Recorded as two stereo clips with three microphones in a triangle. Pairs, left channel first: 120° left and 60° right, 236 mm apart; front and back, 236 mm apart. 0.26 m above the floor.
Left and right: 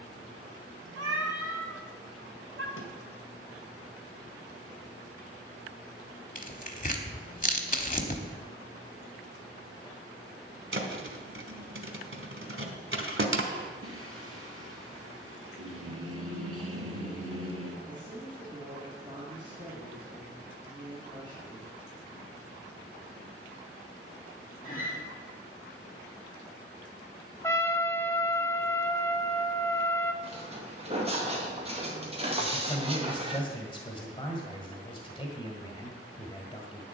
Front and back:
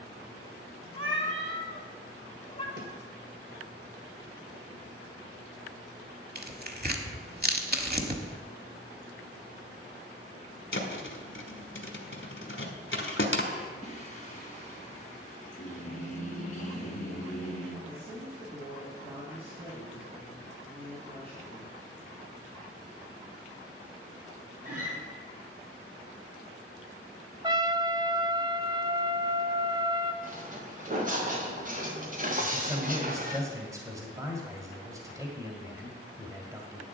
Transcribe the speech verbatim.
Some years, Justin exposed advised by examples to taking a man who had done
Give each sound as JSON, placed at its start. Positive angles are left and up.
{"t": 1.0, "sound": "a cat meowing", "azimuth_deg": -65, "distance_m": 1.6}
{"t": 2.8, "sound": "a thud", "azimuth_deg": 140, "distance_m": 1.6}
{"t": 6.3, "sound": "tearing paper", "azimuth_deg": 160, "distance_m": 0.9}
{"t": 10.7, "sound": "a thud", "azimuth_deg": -35, "distance_m": 1.3}
{"t": 13.8, "sound": "singing", "azimuth_deg": -55, "distance_m": 2.5}
{"t": 17.9, "sound": "a woman speaking", "azimuth_deg": -125, "distance_m": 2.0}
{"t": 24.6, "sound": "a guitar", "azimuth_deg": 175, "distance_m": 4.5}
{"t": 27.4, "sound": "a trumpet", "azimuth_deg": 175, "distance_m": 0.8}
{"t": 30.2, "sound": "footsteps", "azimuth_deg": -125, "distance_m": 4.0}
{"t": 32.4, "sound": "a man speaking", "azimuth_deg": 130, "distance_m": 1.3}